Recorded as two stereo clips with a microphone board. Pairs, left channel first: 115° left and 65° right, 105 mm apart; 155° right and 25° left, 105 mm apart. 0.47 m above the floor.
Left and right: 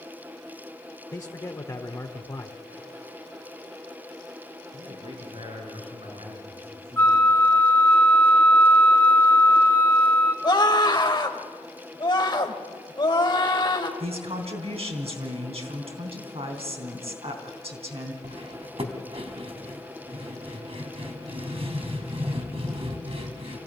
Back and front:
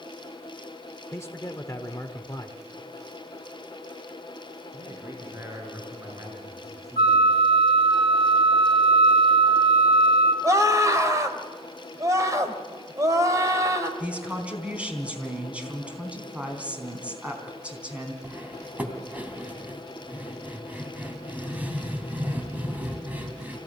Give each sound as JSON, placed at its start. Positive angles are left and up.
{"t": 1.1, "sound": "a man speaking", "azimuth_deg": 155, "distance_m": 1.0}
{"t": 4.7, "sound": "a man speaking", "azimuth_deg": -40, "distance_m": 6.5}
{"t": 7.0, "sound": "a flute", "azimuth_deg": 45, "distance_m": 3.0}
{"t": 10.4, "sound": "a scream", "azimuth_deg": 75, "distance_m": 2.5}
{"t": 14.0, "sound": "a woman speaking", "azimuth_deg": -55, "distance_m": 3.5}
{"t": 18.2, "sound": "cutlery clinking", "azimuth_deg": -50, "distance_m": 2.5}